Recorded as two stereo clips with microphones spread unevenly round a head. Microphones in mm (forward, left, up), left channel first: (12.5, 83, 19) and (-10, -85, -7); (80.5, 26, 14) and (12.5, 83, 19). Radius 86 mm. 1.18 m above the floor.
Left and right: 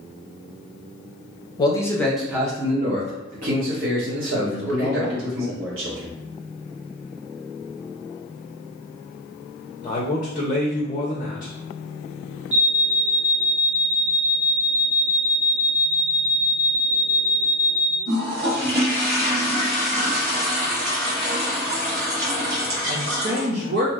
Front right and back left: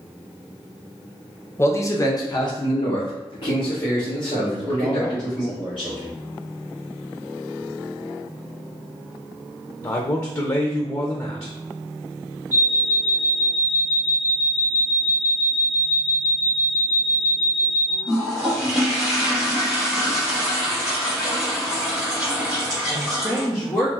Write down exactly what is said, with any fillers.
While these events passed in the north, the king's affairs in the south were conducted with more children. I won't delay you more than that. And strange work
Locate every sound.
1.6 s a man speaking: 15° left, 0.7 m; by 5.4 s 90° right, 1.9 m
4.4 s a man speaking: 95° right, 1.2 m
9.8 s a man speaking: 15° left, 0.5 m
12.5 s an alarm: 145° right, 1.1 m
18.1 s a toilet flushing: 135° right, 1.1 m
22.9 s a woman speaking: 110° right, 0.5 m